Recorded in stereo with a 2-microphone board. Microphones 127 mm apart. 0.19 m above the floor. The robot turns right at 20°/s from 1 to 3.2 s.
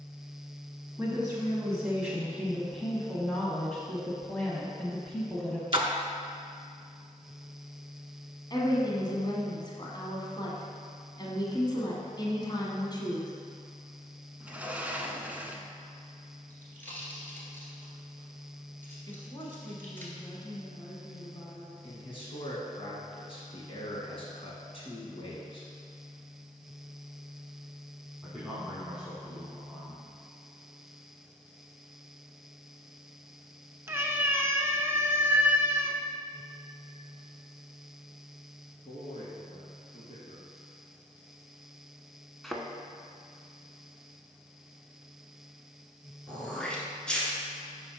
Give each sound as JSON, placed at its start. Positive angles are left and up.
{"t": 1.0, "sound": "a woman speaking", "side_deg": -10, "distance_m": 1.2}
{"t": 5.7, "sound": "a splash", "side_deg": -45, "distance_m": 0.6}
{"t": 8.5, "sound": "a woman speaking", "side_deg": 35, "distance_m": 1.6}
{"t": 14.4, "sound": "a sliding door", "side_deg": -10, "distance_m": 0.7}
{"t": 16.5, "sound": "a pop", "side_deg": 15, "distance_m": 1.8}
{"t": 19.1, "sound": "a woman speaking", "side_deg": 35, "distance_m": 1.5}
{"t": 21.8, "sound": "a man speaking", "side_deg": 45, "distance_m": 1.8}
{"t": 28.2, "sound": "a man speaking", "side_deg": 0, "distance_m": 1.7}
{"t": 33.9, "sound": "a cat meowing", "side_deg": -20, "distance_m": 0.6}
{"t": 38.9, "sound": "a man speaking", "side_deg": 60, "distance_m": 1.8}
{"t": 42.4, "sound": "a thud", "side_deg": 0, "distance_m": 0.8}
{"t": 46.3, "sound": "throat clearing", "side_deg": 5, "distance_m": 1.4}